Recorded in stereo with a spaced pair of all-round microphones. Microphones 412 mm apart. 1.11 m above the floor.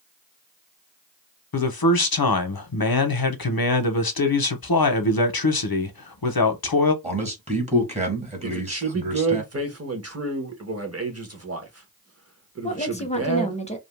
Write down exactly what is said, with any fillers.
For the first time, man had command of a steady supply of electricity without toil. Honest people can at if least it should be understand. Good, faithful, and true, it will have ages of life. But what makes you want bad, to know, Midget?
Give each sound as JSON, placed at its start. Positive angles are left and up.
{"t": 1.5, "sound": "a man speaking", "side_deg": 60, "distance_m": 0.6}
{"t": 7.0, "sound": "a man speaking", "side_deg": -15, "distance_m": 1.1}
{"t": 8.4, "sound": "a man speaking", "side_deg": -35, "distance_m": 0.9}
{"t": 12.6, "sound": "a woman speaking", "side_deg": 15, "distance_m": 0.7}